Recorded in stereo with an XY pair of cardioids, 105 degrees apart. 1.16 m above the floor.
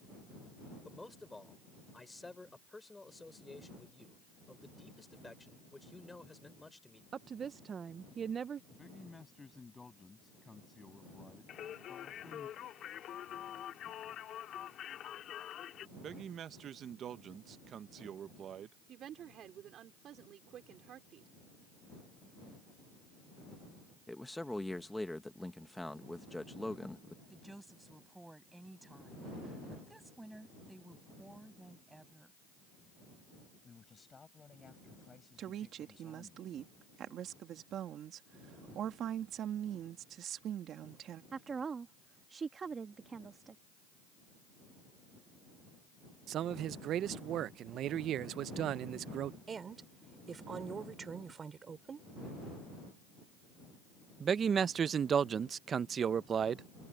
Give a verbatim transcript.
But most of all, I sever a personal association with you of the deepest affection which you know has meant much to me. Up to this time, he had never... Begging Master's indulgence, Conseil replied. Begging Master's indulgence, Conseil replied. She bent her head with an unpleasantly quickened heartbeat. It was several years later that Lincoln found with Judge Logan that the Josephs were poor at any time, but this winter they were poorer than ever. We were to stop running after prices. To reach it, he must leap, at risk of his bones, or find some means to swing down ten. After all, she coveted the candlestick. Some of his greatest work in later years was done in this grot. And if on your return you find it open? Begging Master's indulgence, Conseil replied.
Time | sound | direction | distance
0.8 | a man speaking | 15° left | ?
7.1 | a woman speaking | 45° right | ?
8.7 | a man speaking | 20° left | ?
11.5 | singing | 70° left | ?
16.0 | a man speaking | 60° right | ?
18.9 | a woman speaking | 65° right | ?
24.1 | a man speaking | 5° left | ?
27.3 | a woman speaking | 10° right | ?
33.6 | a man speaking | 30° left | ?
35.4 | a woman speaking | 70° right | ?
41.3 | a woman speaking | 40° right | ?
46.3 | a man speaking | 70° right | ?
49.5 | a woman speaking | 40° right | ?
54.2 | a man speaking | 45° right | ?